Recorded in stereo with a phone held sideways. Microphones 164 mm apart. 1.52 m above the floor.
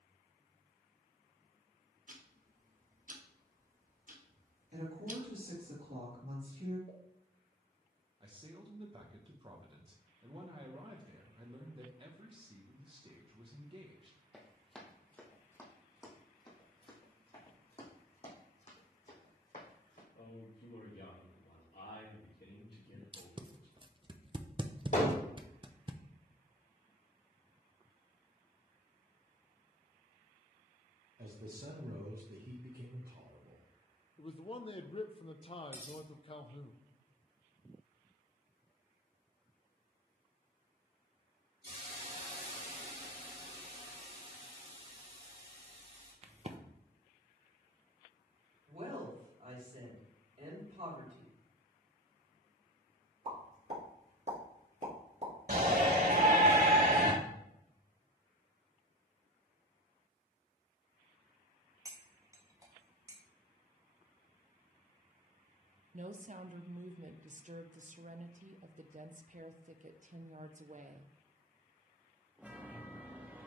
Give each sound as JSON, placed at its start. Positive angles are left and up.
{"t": 2.1, "sound": "ticking", "side_deg": -55, "distance_m": 1.0}
{"t": 4.7, "sound": "a woman speaking", "side_deg": -60, "distance_m": 3.0}
{"t": 6.9, "sound": "a pop", "side_deg": 90, "distance_m": 3.5}
{"t": 8.2, "sound": "a man speaking", "side_deg": -30, "distance_m": 1.0}
{"t": 14.3, "sound": "running footsteps", "side_deg": -5, "distance_m": 2.0}
{"t": 20.1, "sound": "a man speaking", "side_deg": 75, "distance_m": 2.0}
{"t": 23.1, "sound": "tape being pulled", "side_deg": -30, "distance_m": 0.5}
{"t": 24.9, "sound": "hammering", "side_deg": 50, "distance_m": 3.0}
{"t": 31.2, "sound": "a man speaking", "side_deg": -65, "distance_m": 1.0}
{"t": 34.2, "sound": "a man speaking", "side_deg": 35, "distance_m": 0.6}
{"t": 35.7, "sound": "cutlery clinking", "side_deg": -15, "distance_m": 2.0}
{"t": 41.6, "sound": "a hiss", "side_deg": -75, "distance_m": 3.0}
{"t": 46.2, "sound": "a crack", "side_deg": -40, "distance_m": 0.7}
{"t": 48.7, "sound": "a woman speaking", "side_deg": -50, "distance_m": 3.5}
{"t": 53.2, "sound": "a pop", "side_deg": -45, "distance_m": 2.0}
{"t": 55.5, "sound": "a shout", "side_deg": -70, "distance_m": 2.5}
{"t": 61.9, "sound": "cutlery clinking", "side_deg": -20, "distance_m": 0.7}
{"t": 65.9, "sound": "a woman speaking", "side_deg": -50, "distance_m": 0.5}
{"t": 72.4, "sound": "a chime", "side_deg": -10, "distance_m": 1.0}